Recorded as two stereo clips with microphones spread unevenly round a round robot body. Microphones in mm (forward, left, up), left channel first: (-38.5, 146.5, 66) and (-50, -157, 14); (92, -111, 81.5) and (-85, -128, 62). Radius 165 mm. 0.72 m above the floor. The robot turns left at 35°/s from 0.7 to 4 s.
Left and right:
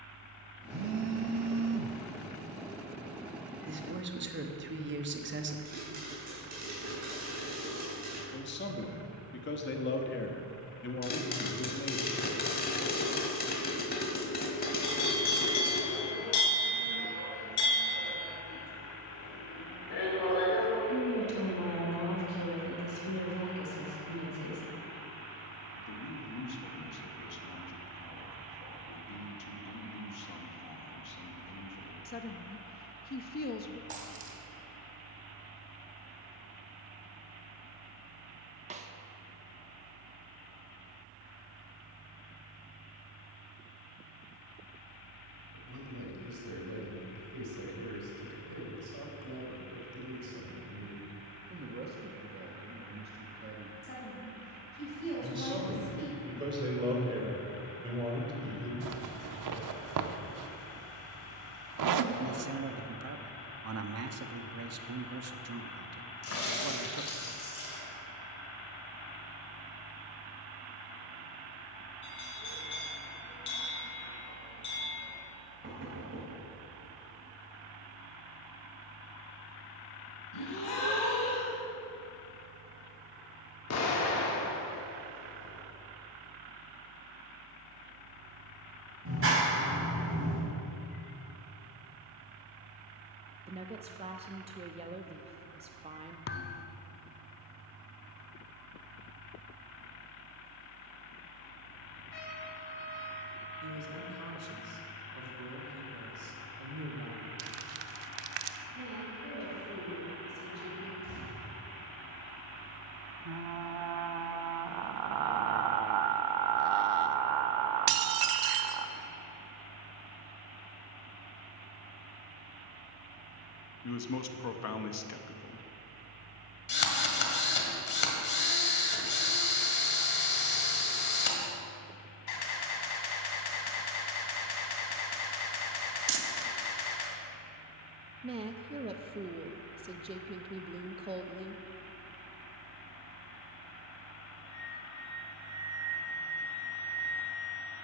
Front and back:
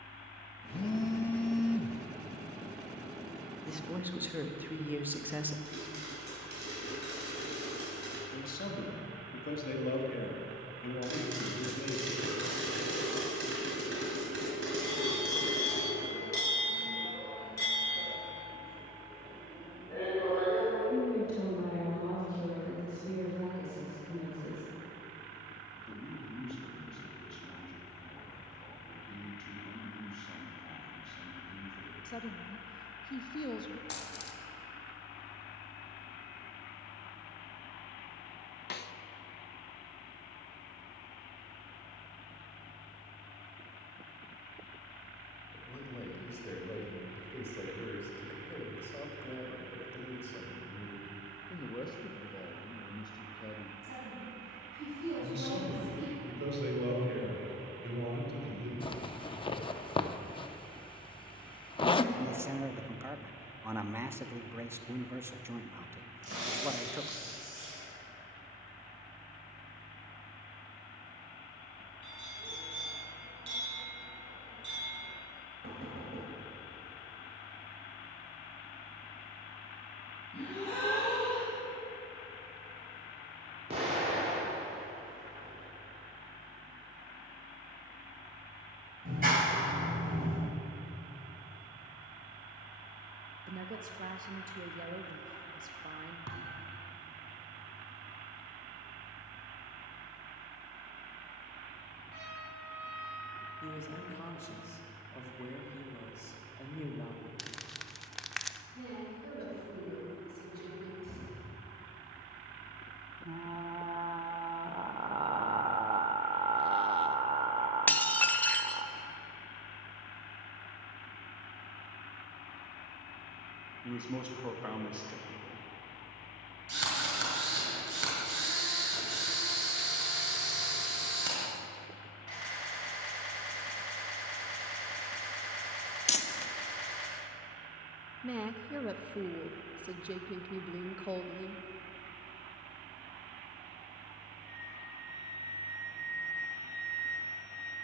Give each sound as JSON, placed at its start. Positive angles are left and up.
{"t": 0.7, "sound": "a phone buzzing", "azimuth_deg": -55, "distance_m": 0.6}
{"t": 3.6, "sound": "a man speaking", "azimuth_deg": -90, "distance_m": 1.2}
{"t": 5.7, "sound": "a pop", "azimuth_deg": -155, "distance_m": 4.5}
{"t": 8.3, "sound": "a man speaking", "azimuth_deg": 35, "distance_m": 1.2}
{"t": 11.0, "sound": "a pop", "azimuth_deg": 145, "distance_m": 1.6}
{"t": 14.8, "sound": "a bell", "azimuth_deg": 80, "distance_m": 2.5}
{"t": 20.9, "sound": "a woman speaking", "azimuth_deg": 80, "distance_m": 3.0}
{"t": 25.7, "sound": "a man speaking", "azimuth_deg": 95, "distance_m": 1.4}
{"t": 32.0, "sound": "a woman speaking", "azimuth_deg": 45, "distance_m": 0.6}
{"t": 33.9, "sound": "a dropped coin", "azimuth_deg": -25, "distance_m": 1.0}
{"t": 38.7, "sound": "a snare drum", "azimuth_deg": -30, "distance_m": 0.7}
{"t": 45.5, "sound": "a man speaking", "azimuth_deg": -75, "distance_m": 4.0}
{"t": 51.5, "sound": "a man speaking", "azimuth_deg": -60, "distance_m": 1.1}
{"t": 53.8, "sound": "a woman speaking", "azimuth_deg": 150, "distance_m": 4.5}
{"t": 55.2, "sound": "a man speaking", "azimuth_deg": -165, "distance_m": 3.0}
{"t": 58.8, "sound": "a zipper", "azimuth_deg": -60, "distance_m": 0.7}
{"t": 62.1, "sound": "a man speaking", "azimuth_deg": -105, "distance_m": 0.9}
{"t": 66.2, "sound": "a crack", "azimuth_deg": 130, "distance_m": 3.5}
{"t": 72.0, "sound": "a bell", "azimuth_deg": 140, "distance_m": 4.0}
{"t": 75.6, "sound": "knocking", "azimuth_deg": -145, "distance_m": 3.5}
{"t": 80.3, "sound": "a gasp", "azimuth_deg": 75, "distance_m": 3.0}
{"t": 83.7, "sound": "an explosion", "azimuth_deg": 125, "distance_m": 1.8}
{"t": 89.0, "sound": "a clap", "azimuth_deg": -140, "distance_m": 5.0}
{"t": 93.5, "sound": "a woman speaking", "azimuth_deg": -150, "distance_m": 0.7}
{"t": 96.3, "sound": "a thud", "azimuth_deg": 145, "distance_m": 0.5}
{"t": 102.1, "sound": "a trumpet", "azimuth_deg": 140, "distance_m": 3.5}
{"t": 103.6, "sound": "a man speaking", "azimuth_deg": -75, "distance_m": 1.6}
{"t": 107.4, "sound": "crumpling", "azimuth_deg": -80, "distance_m": 0.6}
{"t": 108.7, "sound": "a woman speaking", "azimuth_deg": -145, "distance_m": 4.0}
{"t": 111.0, "sound": "an explosion", "azimuth_deg": -100, "distance_m": 3.0}
{"t": 113.2, "sound": "frying", "azimuth_deg": -115, "distance_m": 0.6}
{"t": 117.9, "sound": "dishes clattering", "azimuth_deg": -80, "distance_m": 0.7}
{"t": 123.8, "sound": "a man speaking", "azimuth_deg": 110, "distance_m": 0.9}
{"t": 126.7, "sound": "a drill", "azimuth_deg": 145, "distance_m": 1.9}
{"t": 132.3, "sound": "a camera shutter", "azimuth_deg": 80, "distance_m": 2.5}
{"t": 136.1, "sound": "crumpling", "azimuth_deg": -50, "distance_m": 0.8}
{"t": 138.2, "sound": "a woman speaking", "azimuth_deg": -110, "distance_m": 0.7}
{"t": 144.4, "sound": "a flute", "azimuth_deg": -150, "distance_m": 3.5}